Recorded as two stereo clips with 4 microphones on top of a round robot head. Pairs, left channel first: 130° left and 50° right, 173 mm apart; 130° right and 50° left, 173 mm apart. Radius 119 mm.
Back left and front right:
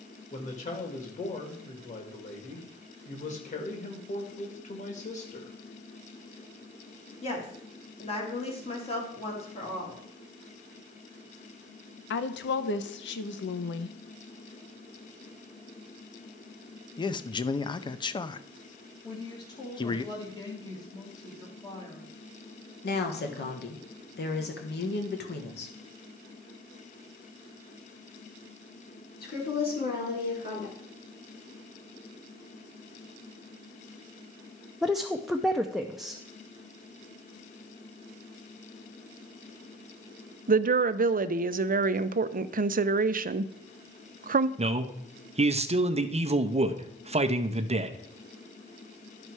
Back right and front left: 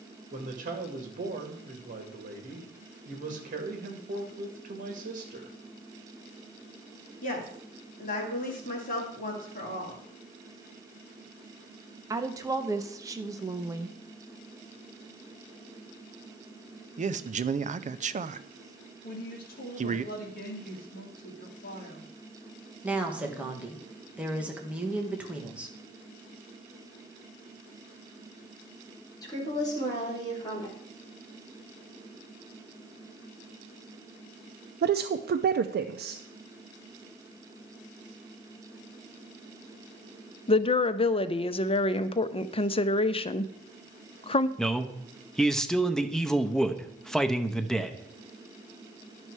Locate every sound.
0.3 s a man speaking: 85° left, 2.0 m
7.2 s a woman speaking: 175° right, 3 m
12.1 s a woman speaking: 120° left, 0.8 m
17.0 s a man speaking: 75° left, 0.6 m
19.0 s a woman speaking: 160° right, 2.5 m
22.8 s a woman speaking: 130° left, 1.6 m
29.2 s a woman speaking: 160° left, 3.5 m
34.8 s a woman speaking: 40° left, 0.5 m
40.5 s a woman speaking: 80° right, 0.6 m
44.6 s a man speaking: 45° right, 0.8 m